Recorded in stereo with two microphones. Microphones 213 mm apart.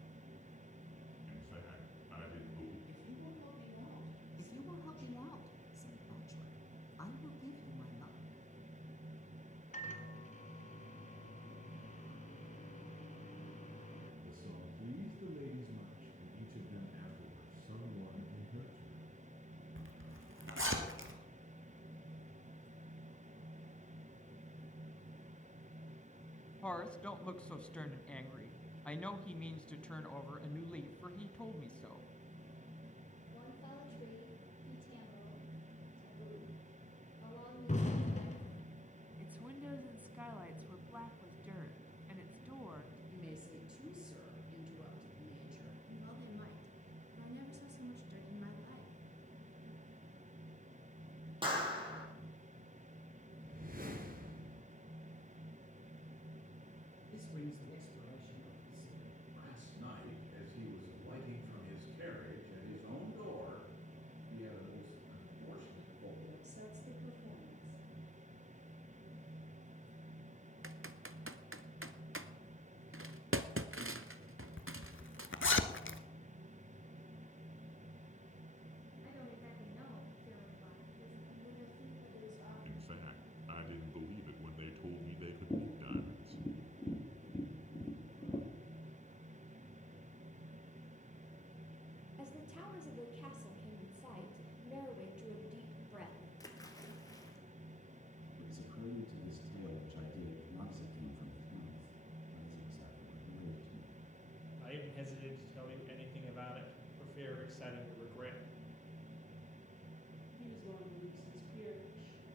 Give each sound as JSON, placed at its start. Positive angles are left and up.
{"t": 1.3, "sound": "a man speaking", "side_deg": 5, "distance_m": 6.5}
{"t": 2.9, "sound": "a woman speaking", "side_deg": -55, "distance_m": 7.0}
{"t": 4.4, "sound": "a woman speaking", "side_deg": 15, "distance_m": 1.7}
{"t": 9.7, "sound": "a microwave", "side_deg": 35, "distance_m": 1.4}
{"t": 14.2, "sound": "a man speaking", "side_deg": -40, "distance_m": 2.0}
{"t": 19.8, "sound": "a zipper", "side_deg": -70, "distance_m": 2.0}
{"t": 26.6, "sound": "a woman speaking", "side_deg": 5, "distance_m": 1.0}
{"t": 33.3, "sound": "a woman speaking", "side_deg": 25, "distance_m": 5.0}
{"t": 37.7, "sound": "an explosion", "side_deg": 35, "distance_m": 1.9}
{"t": 39.2, "sound": "a woman speaking", "side_deg": -5, "distance_m": 1.2}
{"t": 43.1, "sound": "a woman speaking", "side_deg": -5, "distance_m": 4.0}
{"t": 45.9, "sound": "a woman speaking", "side_deg": -50, "distance_m": 2.5}
{"t": 51.4, "sound": "a clap", "side_deg": -25, "distance_m": 4.0}
{"t": 53.4, "sound": "a whoosh", "side_deg": -45, "distance_m": 1.5}
{"t": 57.1, "sound": "a man speaking", "side_deg": 25, "distance_m": 4.0}
{"t": 59.3, "sound": "a man speaking", "side_deg": -60, "distance_m": 6.5}
{"t": 66.2, "sound": "a woman speaking", "side_deg": -50, "distance_m": 9.0}
{"t": 70.6, "sound": "typing on a keyboard", "side_deg": -75, "distance_m": 0.7}
{"t": 74.6, "sound": "a zipper", "side_deg": 65, "distance_m": 0.9}
{"t": 79.0, "sound": "a woman speaking", "side_deg": -10, "distance_m": 2.5}
{"t": 81.3, "sound": "a woman speaking", "side_deg": -35, "distance_m": 6.5}
{"t": 82.7, "sound": "a man speaking", "side_deg": -30, "distance_m": 1.4}
{"t": 85.5, "sound": "tapping", "side_deg": 15, "distance_m": 2.5}
{"t": 92.2, "sound": "a woman speaking", "side_deg": -5, "distance_m": 4.0}
{"t": 96.4, "sound": "a splash", "side_deg": 15, "distance_m": 1.9}
{"t": 98.4, "sound": "a man speaking", "side_deg": -20, "distance_m": 9.0}
{"t": 104.6, "sound": "a man speaking", "side_deg": 0, "distance_m": 4.0}
{"t": 110.4, "sound": "a woman speaking", "side_deg": -5, "distance_m": 3.0}